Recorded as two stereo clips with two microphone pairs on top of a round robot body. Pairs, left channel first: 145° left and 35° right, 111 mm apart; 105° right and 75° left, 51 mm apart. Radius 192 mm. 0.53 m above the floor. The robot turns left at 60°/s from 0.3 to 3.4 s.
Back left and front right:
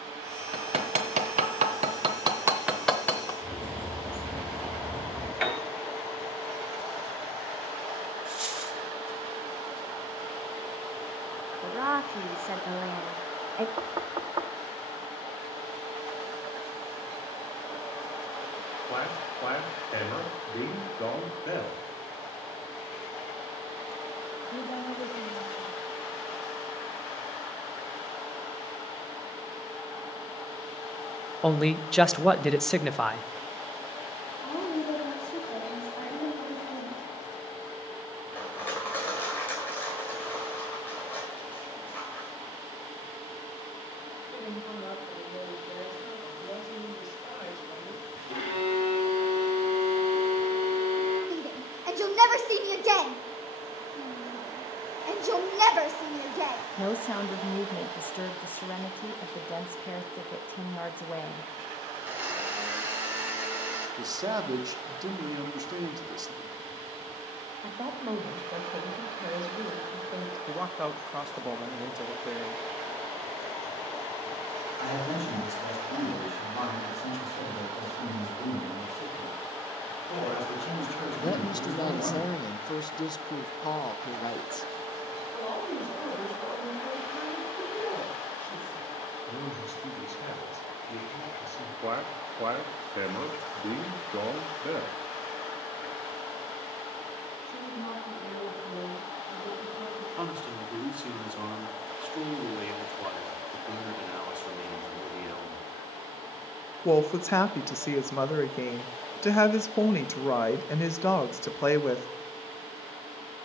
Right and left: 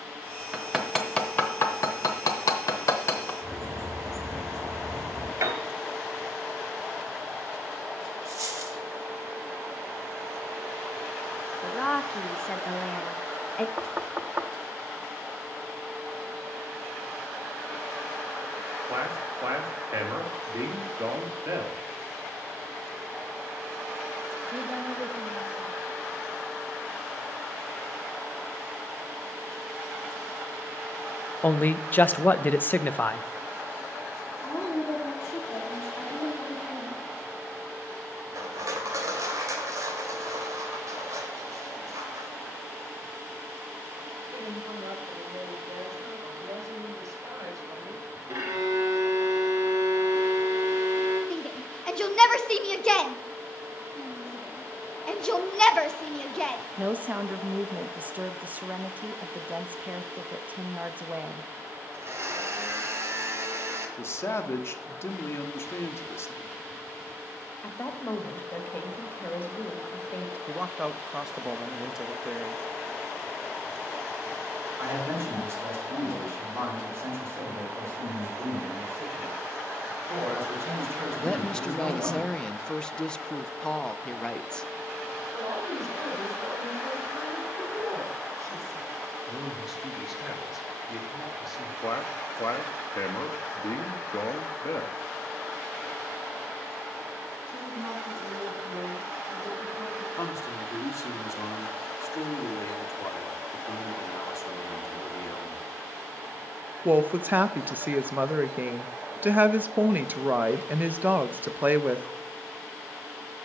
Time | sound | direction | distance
0.5 | hammering | 10° left | 0.8 m
3.4 | a bird | 65° left | 2.5 m
5.4 | a piano | 55° left | 1.8 m
8.2 | a dropped coin | 50° left | 0.7 m
11.5 | a woman speaking | 35° right | 0.9 m
13.8 | knocking | 15° left | 0.6 m
18.9 | a man speaking | 90° left | 2 m
24.5 | a woman speaking | 140° left | 1.5 m
31.4 | a man speaking | 120° right | 0.7 m
34.4 | a woman speaking | 160° right | 2.5 m
38.3 | crushing | 70° left | 2.5 m
44.3 | a woman speaking | 85° left | 4.5 m
48.3 | a violin | 105° left | 1.8 m
51.3 | a shout | 35° right | 1.1 m
56.8 | a woman speaking | 70° left | 0.9 m
61.9 | a blender | 40° left | 1.4 m
64.0 | a man speaking | 80° right | 1.2 m
67.6 | a woman speaking | 65° right | 1.7 m
70.5 | a man speaking | 20° left | 0.8 m
74.8 | a man speaking | 115° left | 4.5 m
81.2 | a woman speaking | 170° right | 0.7 m
85.3 | a woman speaking | 65° left | 2.5 m
89.3 | a man speaking | 165° left | 1.9 m
91.8 | a man speaking | 80° right | 1.0 m
97.5 | a woman speaking | 135° left | 5 m
100.1 | a man speaking | 115° right | 1.7 m
106.8 | a woman speaking | 80° left | 0.7 m